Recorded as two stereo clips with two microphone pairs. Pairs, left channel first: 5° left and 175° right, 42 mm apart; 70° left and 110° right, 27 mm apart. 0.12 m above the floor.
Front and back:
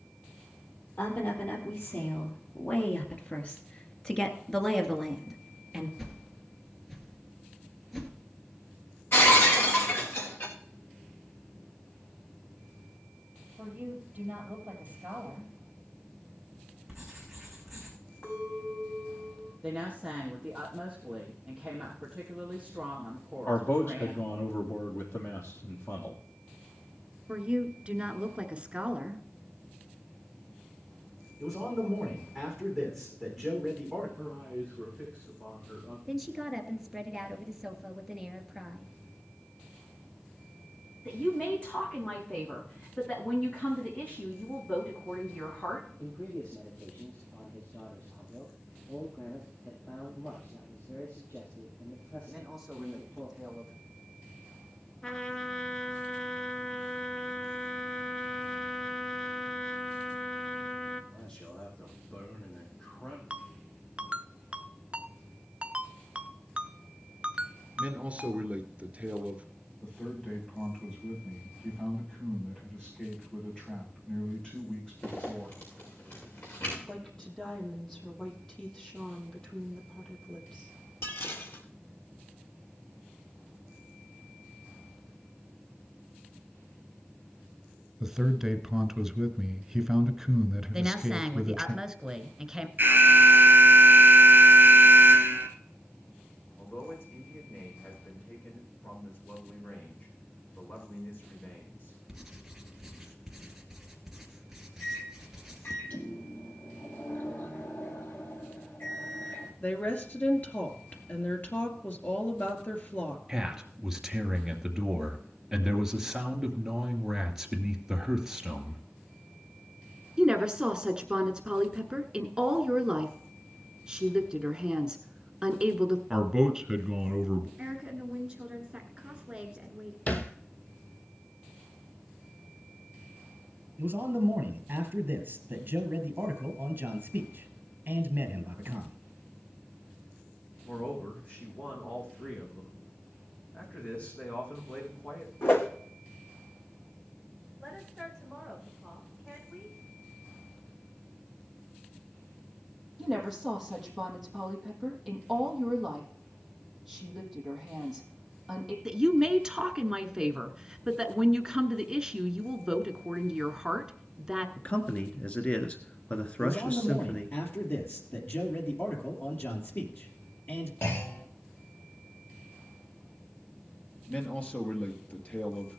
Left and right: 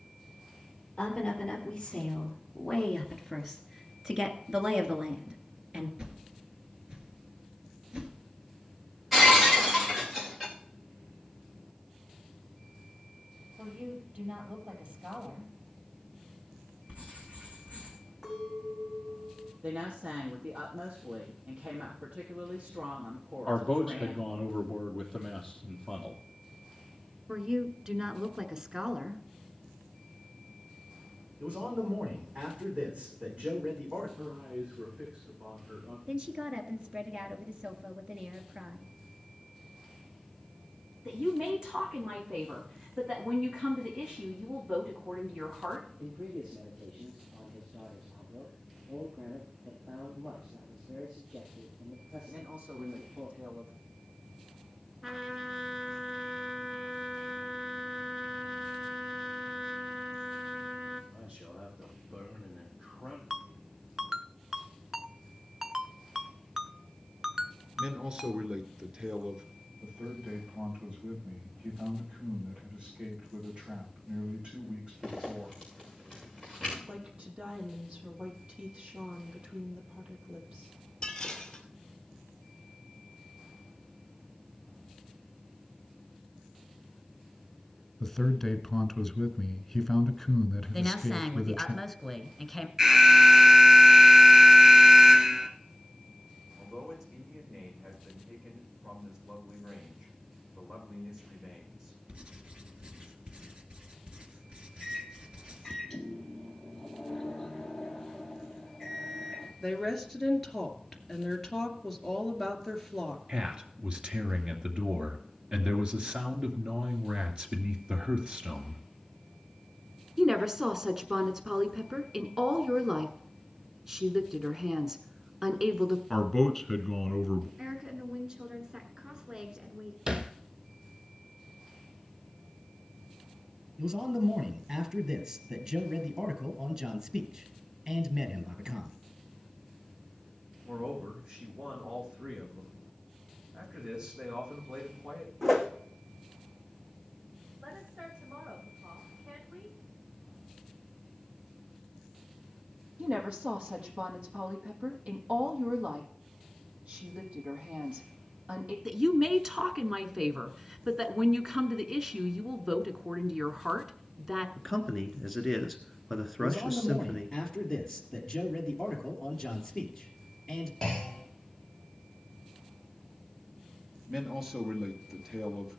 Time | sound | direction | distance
1.0 | a woman speaking | 5° left | 3 m
6.0 | a whoosh | 75° right | 2 m
9.1 | breaking glass | 30° right | 4.5 m
13.6 | a woman speaking | 120° right | 3.5 m
16.9 | writing | 85° right | 5 m
18.2 | a clink | 25° right | 6.5 m
19.6 | a woman speaking | 90° right | 3 m
23.5 | a man speaking | 15° right | 3.5 m
27.3 | a woman speaking | 140° right | 1.2 m
31.4 | a man speaking | 75° right | 9 m
34.2 | a man speaking | 55° right | 6.5 m
36.1 | a woman speaking | 85° right | 2 m
41.0 | a woman speaking | 55° right | 7 m
46.0 | a man speaking | 60° right | 6 m
52.3 | a man speaking | 85° right | 5 m
55.0 | a trumpet | 45° right | 1.4 m
61.1 | a man speaking | 65° right | 5 m
63.3 | a ringtone | 165° right | 0.7 m
67.8 | a man speaking | 130° right | 1.9 m
69.8 | a man speaking | 65° right | 8 m
75.0 | a zipper | 30° right | 7 m
76.9 | a woman speaking | 70° right | 4.5 m
81.0 | dishes clattering | 10° left | 2 m
88.0 | a man speaking | 120° left | 1.1 m
90.7 | a woman speaking | 135° left | 1.1 m
92.8 | an alarm | 175° left | 1.5 m
96.6 | a man speaking | 40° right | 8.5 m
102.1 | writing | 90° right | 2 m
104.8 | a microwave | 10° right | 2.5 m
109.6 | a woman speaking | 20° right | 2.5 m
113.3 | a man speaking | 95° right | 2 m
120.2 | a woman speaking | 160° right | 1.1 m
126.1 | a man speaking | 130° left | 1.3 m
127.6 | a woman speaking | 130° right | 1.4 m
130.1 | a thud | 45° right | 1.2 m
133.8 | a man speaking | 165° right | 2 m
140.7 | a man speaking | 50° right | 6 m
145.4 | a whoosh | 25° right | 1.6 m
147.6 | a woman speaking | 70° right | 7 m
153.0 | a woman speaking | 85° right | 4.5 m
158.8 | a woman speaking | 135° right | 1.0 m
164.6 | a man speaking | 20° right | 1.3 m
166.4 | a man speaking | 10° right | 3 m
170.8 | a clunk | 10° right | 4 m
174.1 | a man speaking | 40° right | 2 m